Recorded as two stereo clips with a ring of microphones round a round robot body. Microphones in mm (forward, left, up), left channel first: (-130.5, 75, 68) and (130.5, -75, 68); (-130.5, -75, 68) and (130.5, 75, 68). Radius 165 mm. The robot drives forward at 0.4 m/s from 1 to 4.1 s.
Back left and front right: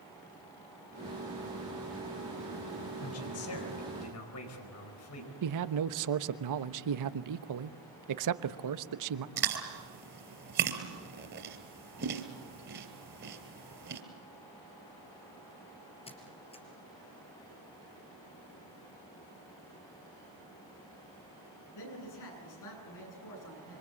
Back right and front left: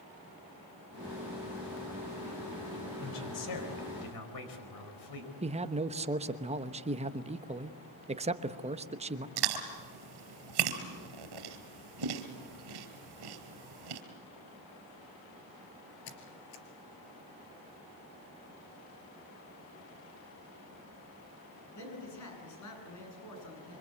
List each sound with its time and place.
3.0 s a man speaking: 170° right, 4 m
5.4 s a man speaking: 40° right, 1.1 m
9.4 s chewing: 25° left, 3 m
16.1 s a squeak: 140° right, 3 m
21.8 s a man speaking: 175° left, 9.5 m